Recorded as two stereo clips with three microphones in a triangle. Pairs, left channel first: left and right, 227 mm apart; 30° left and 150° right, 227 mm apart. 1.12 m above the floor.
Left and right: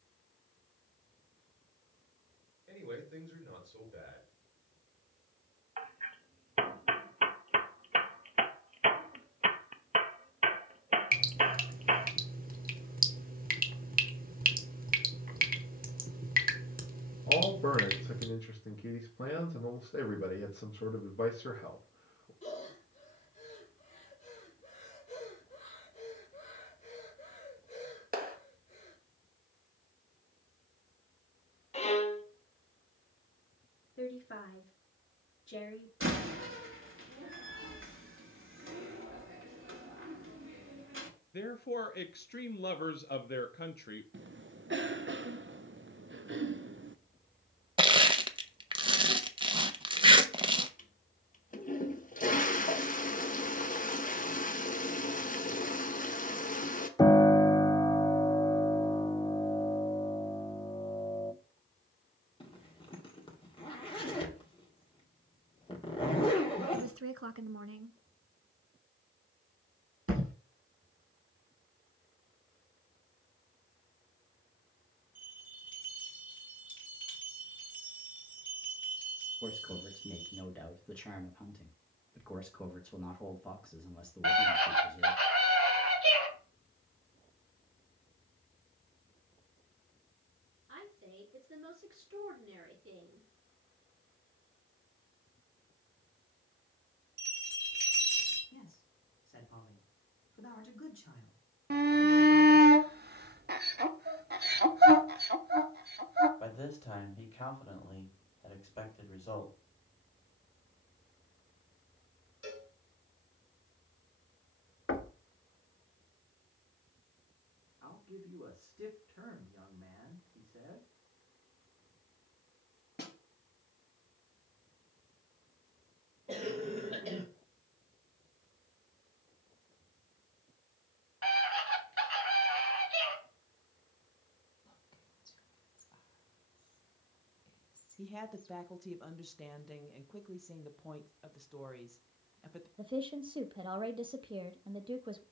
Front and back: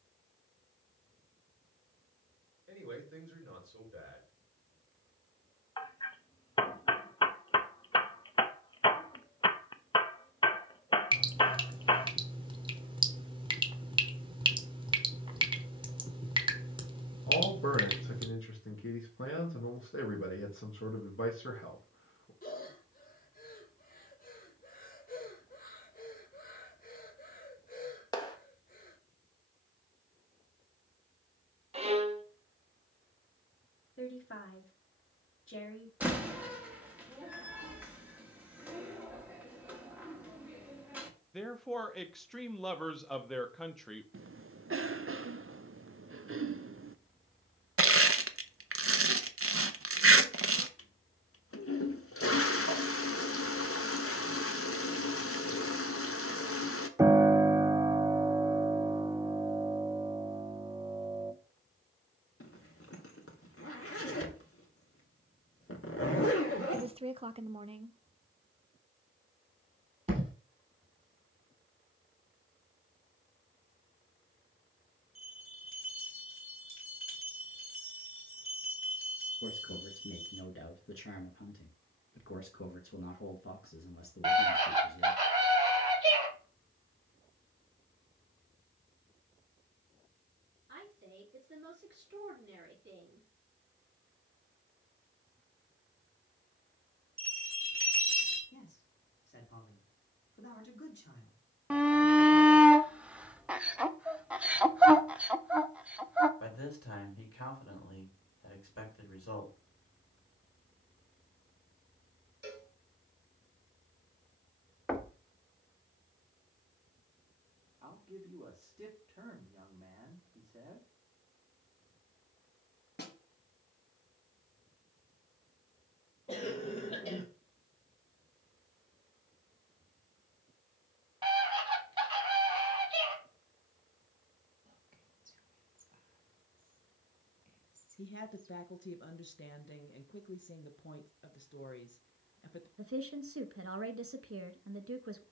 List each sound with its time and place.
2.7 s a man speaking: 130° right, 3 m
5.8 s hammering: 40° right, 0.6 m
11.1 s dripping: 95° right, 0.9 m
17.3 s a man speaking: 50° left, 1.7 m
22.4 s breathing: 50° left, 1.0 m
28.1 s a clap: 45° right, 1.2 m
31.7 s a violin: 150° left, 0.7 m
34.0 s a woman speaking: 55° left, 2 m
36.0 s a door slam: 65° right, 1.5 m
41.3 s a man speaking: 120° left, 0.8 m
44.1 s a cough: 125° right, 0.5 m
47.8 s crushing: 160° right, 0.6 m
50.8 s a toilet flushing: 40° left, 0.7 m
57.0 s a piano: 150° left, 0.6 m
62.4 s a zipper: 25° left, 1.5 m
66.7 s a woman speaking: 85° right, 0.6 m
70.1 s a thud: 90° right, 3.5 m
75.2 s a bell: 25° left, 2.5 m
79.4 s a man speaking: 5° left, 1.2 m
84.2 s a scream: 90° right, 3 m
90.7 s a woman speaking: 110° right, 3.5 m
97.2 s a bell: 135° right, 2.0 m
98.5 s a man speaking: 65° left, 2.5 m
101.7 s a shout: 65° right, 0.6 m
106.4 s a man speaking: 30° left, 2.5 m
112.4 s a cowbell: 105° right, 3 m
114.9 s knocking: 115° left, 0.9 m
117.8 s a man speaking: 85° right, 2.0 m
123.0 s a snare drum: 60° left, 1.6 m
126.3 s a cough: 35° right, 1.1 m
131.2 s a scream: 80° right, 2.5 m
134.7 s whispering: 160° left, 1.2 m
138.0 s a woman speaking: straight ahead, 1.0 m
142.8 s a woman speaking: 160° right, 0.8 m